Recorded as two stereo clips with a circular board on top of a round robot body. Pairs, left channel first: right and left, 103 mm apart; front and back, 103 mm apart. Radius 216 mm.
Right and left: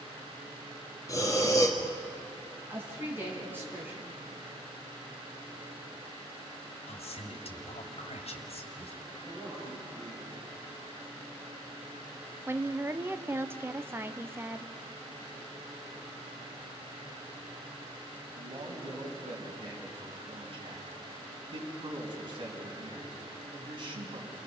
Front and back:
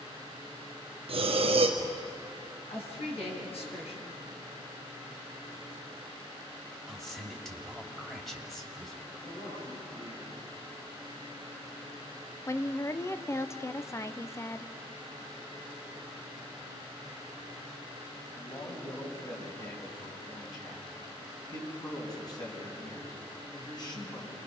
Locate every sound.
1.1 s breathing: 150° right, 1.9 m
2.7 s a woman speaking: 20° left, 5.5 m
6.9 s a man speaking: 85° right, 3 m
9.1 s a man speaking: 25° right, 10 m
12.5 s a woman speaking: 40° left, 1.4 m
18.4 s a man speaking: 50° left, 5 m